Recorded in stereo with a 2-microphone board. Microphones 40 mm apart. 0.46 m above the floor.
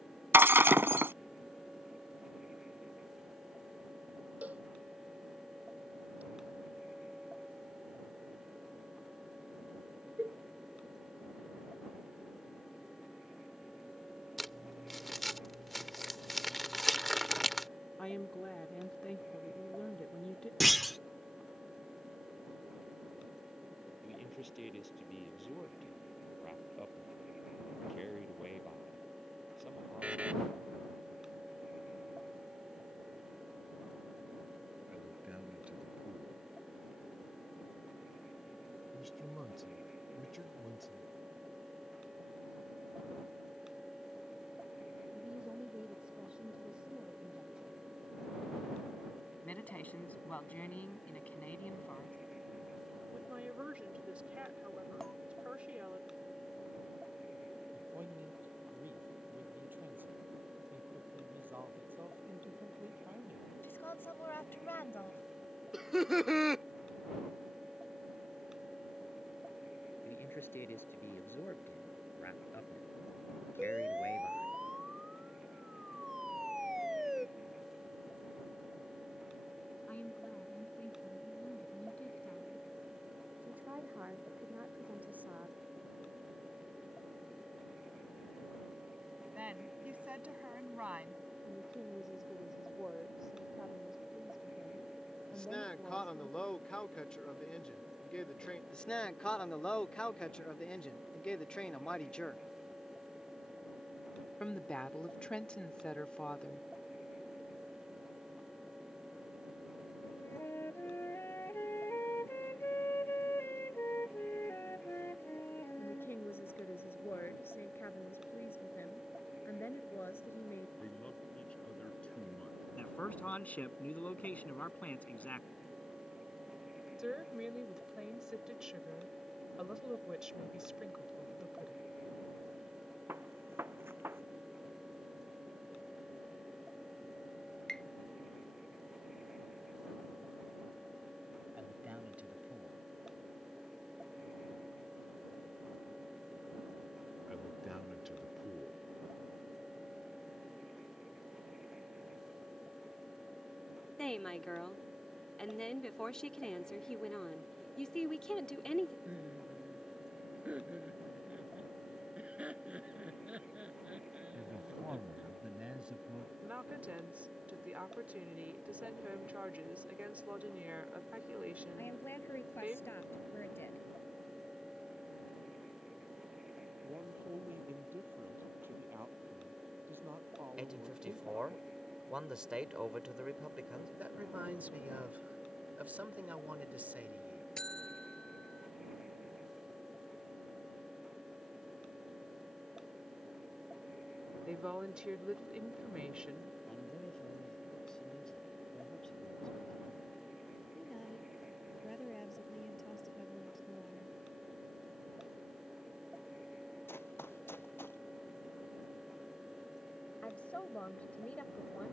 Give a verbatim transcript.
I am glad and thankful that you learned it when you didn't. The interstate is to be absorbed in, wrapped up in, carried away by. Some harm. I looked down into the pool. Mister Munson, Richard Munson. These only gave expression to a similar conjecture. Meditations while journeying in a Canadian forest. With my aversion to this cat, however, its partiality. Poignant grief would be transient. It quickly resolved itself into complete harmony. She's gone somewhere after Randolph. The interstate is to be absorbed in, wrapped up in, carried away by. I am glad and thankful that you learned it when you did, Sally. He tried hard but could not prevent a sob. Then he said to her in rhyme, and the king was as good as his word, so Cotton was pleased with him. The snag caught on the low cowcatcher of the engine and gave the train. The snag caught on the low cowcatcher of the engine and gave the train a mighty jerk. From the Battle of Trenton, said her father. And the king was as good as his word. Saint Kavin was pleased with him. And then it was that he made. They loved each other too much. That first Han ship knew the location of our plants exactly. Serve merely with plain sifted sugar, a little of which may be sprinkled over the pudding. I looked down into the pool. I looked down into the pool. Say, my girl. And then, before she could answer, he went on. You see, we can't do anything. As we forward the Nez approached, malcontents took the opportunity to send home charges against Laudonnière of peculation. I am glad her request stopped where it did. One wholly indifferent to the outcome does not follow. eighteen fifty-four won the state over to the Republicans. That reminds me of of something I wanted to say to you. They volunteered little information. I'm very fond of books and music. Perhaps it was. He nodded rather absently and tossed a pebble into the water. I've so longed to meet up with one.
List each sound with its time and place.
0.3 s breaking glass: 75° right (ahead or behind)
4.4 s a cowbell: 40° right (ahead or behind)
10.2 s a cowbell: 50° right (ahead or behind)
14.4 s crumpling: 5° left (ahead or behind)
18.0 s a woman speaking: 20° left (ahead or behind)
20.6 s a clunk: centre (ahead or behind)
24.0 s a man speaking: centre (ahead or behind)
30.0 s a buzzer: 35° right (ahead or behind)
34.9 s a man speaking: 30° right (ahead or behind)
38.9 s a man speaking: centre (ahead or behind)
45.1 s a woman speaking: 25° right (ahead or behind)
49.4 s a woman speaking: 45° left (ahead or behind)
53.1 s a woman speaking: 35° right (ahead or behind)
55.0 s a clink: 10° left (ahead or behind)
57.7 s a man speaking: 55° right (ahead or behind)
63.6 s a woman speaking: 70° left (ahead or behind)
65.7 s laughter: 10° right (ahead or behind)
70.0 s a man speaking: 75° left (ahead or behind)
73.6 s a siren: 25° right (ahead or behind); by 77.3 s 10° right (ahead or behind)
79.9 s a woman speaking: 40° left (ahead or behind)
83.4 s a woman speaking: 45° right (ahead or behind)
89.3 s a woman speaking: 40° right (ahead or behind)
91.5 s a woman speaking: 10° right (ahead or behind)
95.3 s a man speaking: 20° left (ahead or behind)
98.7 s a man speaking: 25° left (ahead or behind)
104.4 s a woman speaking: 25° left (ahead or behind)
110.0 s a flute: 85° left
115.8 s a woman speaking: 75° left (ahead or behind)
120.8 s a man speaking: 30° left (ahead or behind)
122.8 s a man speaking: 40° left (ahead or behind)
127.0 s a woman speaking: 15° right (ahead or behind)
133.1 s a gunshot: 80° right
137.7 s tapping: 15° left (ahead or behind)
141.5 s a man speaking: 40° right (ahead or behind)
147.3 s a man speaking: 10° right (ahead or behind)
154.0 s a woman speaking: 15° left (ahead or behind)
159.1 s laughter: 35° right (ahead or behind)
164.3 s a man speaking: 25° right (ahead or behind)
166.4 s a woman speaking: 40° right (ahead or behind)
171.8 s a woman speaking: 80° left
176.8 s a man speaking: 65° right (ahead or behind)
180.6 s a man speaking: 25° right (ahead or behind)
184.0 s a man speaking: 45° right (ahead or behind)
187.6 s a buzzer: 20° left (ahead or behind)
194.5 s a woman speaking: 25° right (ahead or behind)
196.7 s a man speaking: 15° left (ahead or behind)
200.8 s a woman speaking: 5° left (ahead or behind)
206.9 s running footsteps: 85° left; by 208.0 s 75° left (ahead or behind)
210.2 s a woman speaking: 40° left (ahead or behind)